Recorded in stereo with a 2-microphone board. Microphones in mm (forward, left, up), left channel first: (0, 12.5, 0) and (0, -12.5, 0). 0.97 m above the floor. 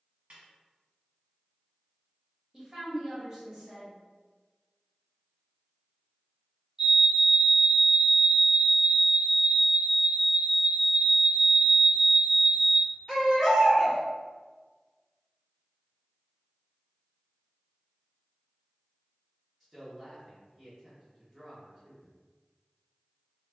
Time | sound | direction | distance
0.3 | a snare drum | 45° right (ahead or behind) | 0.9 m
2.5 | a woman speaking | 15° right (ahead or behind) | 1.4 m
6.8 | a fire alarm | 20° right (ahead or behind) | 1.3 m
13.1 | a baby crying | 35° left (ahead or behind) | 1.6 m
19.6 | a man speaking | 5° right (ahead or behind) | 0.9 m